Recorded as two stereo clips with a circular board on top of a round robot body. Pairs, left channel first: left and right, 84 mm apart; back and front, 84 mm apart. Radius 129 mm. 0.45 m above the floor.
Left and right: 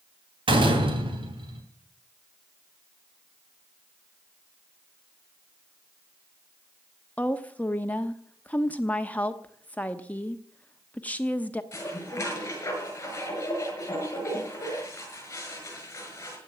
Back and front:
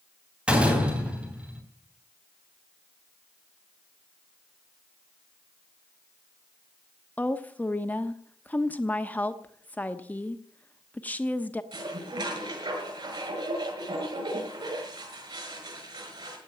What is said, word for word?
Oh, Florina, come to my help, sighed he, but she is dead.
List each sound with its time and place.
0.5 s a door slam: 80° right, 3 m
7.2 s a woman speaking: 135° left, 1.2 m
11.7 s dishes clattering: 30° left, 6.5 m